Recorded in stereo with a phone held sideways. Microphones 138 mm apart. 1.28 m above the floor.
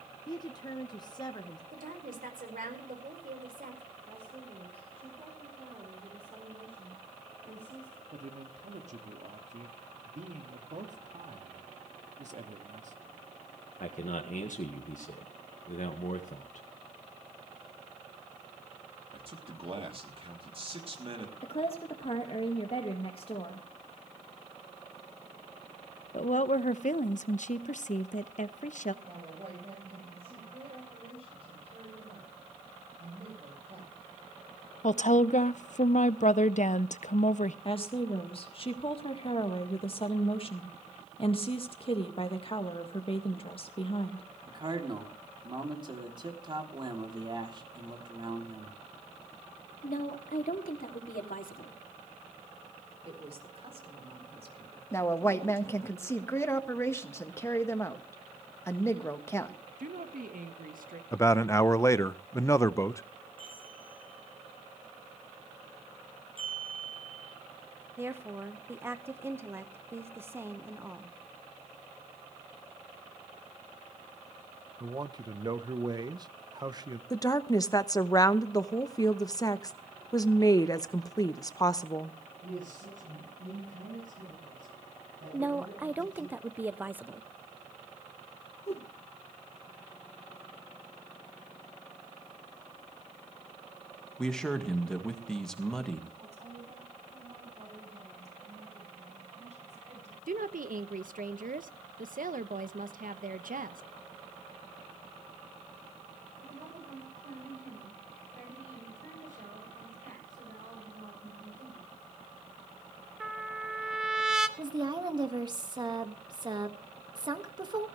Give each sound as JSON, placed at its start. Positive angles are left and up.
{"t": 0.3, "sound": "a woman speaking", "side_deg": 30, "distance_m": 1.0}
{"t": 1.7, "sound": "a woman speaking", "side_deg": -90, "distance_m": 5.0}
{"t": 4.1, "sound": "a woman speaking", "side_deg": -50, "distance_m": 3.5}
{"t": 8.1, "sound": "a man speaking", "side_deg": -60, "distance_m": 1.9}
{"t": 13.8, "sound": "a man speaking", "side_deg": 65, "distance_m": 1.5}
{"t": 19.1, "sound": "a man speaking", "side_deg": -40, "distance_m": 3.0}
{"t": 21.4, "sound": "a woman speaking", "side_deg": 45, "distance_m": 1.8}
{"t": 26.1, "sound": "a woman speaking", "side_deg": 65, "distance_m": 0.7}
{"t": 29.0, "sound": "a woman speaking", "side_deg": -50, "distance_m": 9.0}
{"t": 34.8, "sound": "a woman speaking", "side_deg": 60, "distance_m": 0.5}
{"t": 37.6, "sound": "a woman speaking", "side_deg": 40, "distance_m": 1.8}
{"t": 44.5, "sound": "a man speaking", "side_deg": -35, "distance_m": 3.0}
{"t": 49.8, "sound": "a woman speaking", "side_deg": 85, "distance_m": 2.5}
{"t": 53.0, "sound": "a woman speaking", "side_deg": -45, "distance_m": 4.0}
{"t": 54.9, "sound": "a woman speaking", "side_deg": 20, "distance_m": 1.4}
{"t": 59.8, "sound": "a woman speaking", "side_deg": -90, "distance_m": 1.4}
{"t": 61.1, "sound": "a man speaking", "side_deg": 20, "distance_m": 0.5}
{"t": 63.4, "sound": "a chime", "side_deg": -40, "distance_m": 9.5}
{"t": 68.0, "sound": "a woman speaking", "side_deg": -15, "distance_m": 1.2}
{"t": 74.8, "sound": "a man speaking", "side_deg": -30, "distance_m": 0.7}
{"t": 77.1, "sound": "a woman speaking", "side_deg": 25, "distance_m": 0.8}
{"t": 82.4, "sound": "a man speaking", "side_deg": -90, "distance_m": 9.5}
{"t": 85.3, "sound": "a woman speaking", "side_deg": -15, "distance_m": 0.7}
{"t": 88.7, "sound": "a whoosh", "side_deg": 50, "distance_m": 1.2}
{"t": 94.2, "sound": "a man speaking", "side_deg": 5, "distance_m": 1.7}
{"t": 96.2, "sound": "a woman speaking", "side_deg": -55, "distance_m": 8.5}
{"t": 100.3, "sound": "a woman speaking", "side_deg": -80, "distance_m": 0.8}
{"t": 106.4, "sound": "a woman speaking", "side_deg": -80, "distance_m": 7.5}
{"t": 113.2, "sound": "a trumpet", "side_deg": -5, "distance_m": 1.1}
{"t": 114.6, "sound": "a woman speaking", "side_deg": -30, "distance_m": 1.8}